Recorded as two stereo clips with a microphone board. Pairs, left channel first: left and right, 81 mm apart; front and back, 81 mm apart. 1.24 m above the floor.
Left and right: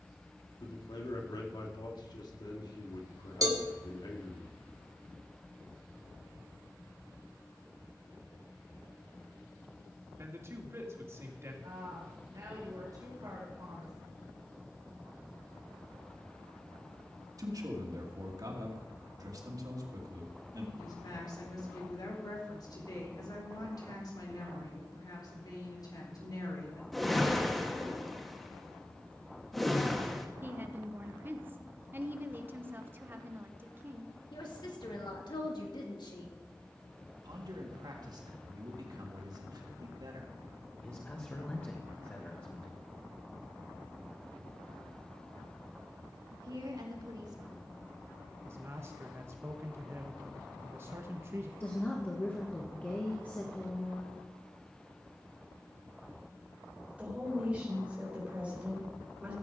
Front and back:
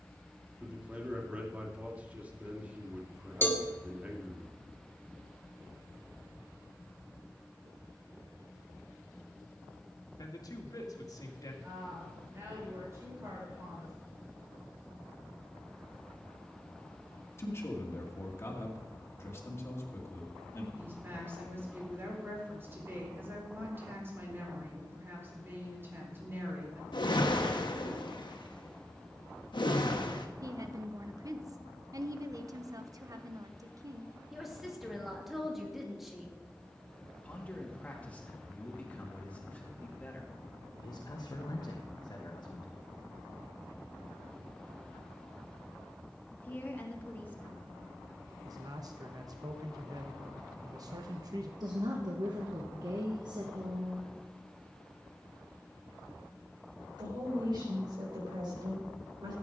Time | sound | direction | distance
0.6 | a man speaking | 110° left | 2.5 m
3.4 | a cowbell | 60° right | 1.3 m
10.2 | a man speaking | 35° right | 2 m
11.6 | a woman speaking | 125° right | 4 m
17.4 | a man speaking | 55° right | 2 m
20.8 | a woman speaking | 120° left | 4.5 m
26.9 | a whoosh | straight ahead | 1.3 m
30.4 | a woman speaking | 145° right | 1.1 m
34.3 | a woman speaking | 90° left | 2.5 m
37.2 | a man speaking | 70° right | 2.5 m
40.8 | a man speaking | 25° left | 1.4 m
46.3 | a woman speaking | 65° right | 2.5 m
48.5 | a man speaking | 145° right | 0.9 m
51.6 | a woman speaking | 160° left | 1.5 m
57.0 | a woman speaking | 165° right | 4 m